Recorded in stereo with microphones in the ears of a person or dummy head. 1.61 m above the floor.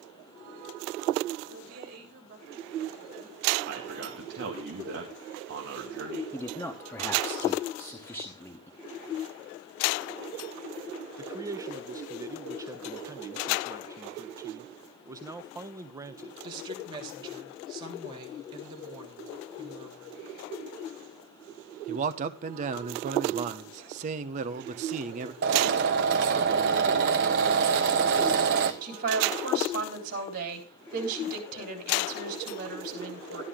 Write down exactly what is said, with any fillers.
I forgot to tell you that on our journey... He did not, perhaps, speak sufficiently. The creation of this committee, which had been pending since nineteen thirteen, was now finally granted. District messenger, some way, in the morning, he murmured. He walked up and down in front of his lines, saying little, but seeing everything. She filed correspondence all day, then she dictated answers to letters of inquiry.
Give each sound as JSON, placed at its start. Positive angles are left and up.
{"t": 1.5, "sound": "a woman speaking", "side_deg": -55, "distance_m": 3.0}
{"t": 3.7, "sound": "a man speaking", "side_deg": -60, "distance_m": 1.8}
{"t": 6.3, "sound": "a man speaking", "side_deg": 15, "distance_m": 0.9}
{"t": 11.2, "sound": "a man speaking", "side_deg": -15, "distance_m": 0.7}
{"t": 16.4, "sound": "a woman speaking", "side_deg": -30, "distance_m": 3.0}
{"t": 21.9, "sound": "a man speaking", "side_deg": -45, "distance_m": 0.8}
{"t": 25.4, "sound": "a drill", "side_deg": -45, "distance_m": 0.9}
{"t": 28.8, "sound": "a woman speaking", "side_deg": -55, "distance_m": 3.5}